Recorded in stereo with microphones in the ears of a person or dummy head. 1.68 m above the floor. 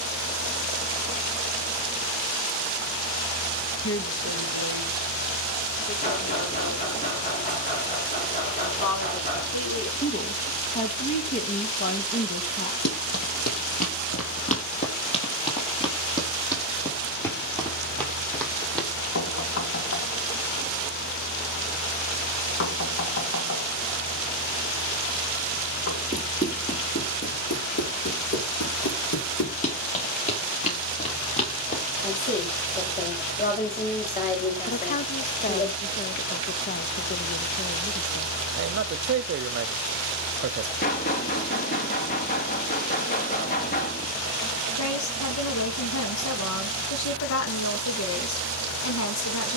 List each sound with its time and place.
3.8 s a woman speaking: 70° left (ahead or behind), 2 m
6.0 s knocking: 40° left (ahead or behind), 7.5 m
8.6 s a woman speaking: 85° left, 4.5 m
10.0 s a woman speaking: 35° left (ahead or behind), 2 m
12.8 s running footsteps: 45° left (ahead or behind), 3 m; by 18.9 s centre (ahead or behind), 4 m
19.1 s knocking: 55° left (ahead or behind), 1.9 m
26.1 s running footsteps: 20° left (ahead or behind), 3.5 m; by 29.5 s 55° left (ahead or behind), 5 m
29.6 s running footsteps: 40° left (ahead or behind), 6 m; by 31.8 s 35° left (ahead or behind), 7.5 m
32.0 s a woman speaking: 45° left (ahead or behind), 8.5 m
34.7 s a woman speaking: 40° left (ahead or behind), 0.6 m
38.6 s a man speaking: 65° right (ahead or behind), 0.7 m
40.8 s knocking: 50° left (ahead or behind), 2.5 m
44.8 s a woman speaking: 80° left, 2.5 m